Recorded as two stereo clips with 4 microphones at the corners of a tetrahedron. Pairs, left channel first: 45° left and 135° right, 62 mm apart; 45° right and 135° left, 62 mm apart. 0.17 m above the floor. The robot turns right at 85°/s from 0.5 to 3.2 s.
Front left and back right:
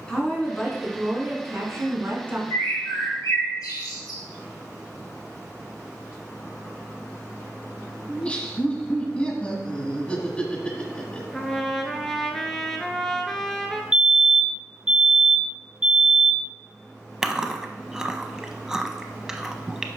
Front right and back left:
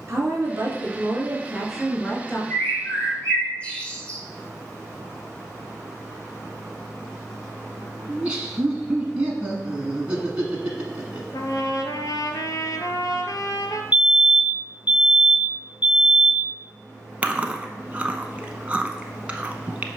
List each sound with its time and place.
0.1 s a woman speaking: 120° left, 2 m; by 2.4 s 80° right, 2 m
2.5 s a bird: 35° right, 2.5 m; by 4.2 s 25° left, 2.5 m
8.1 s laughter: 90° left, 1.3 m
11.3 s a trumpet: 40° right, 0.9 m
13.9 s a fire alarm: straight behind, 2.5 m
17.2 s chewing: 160° left, 0.7 m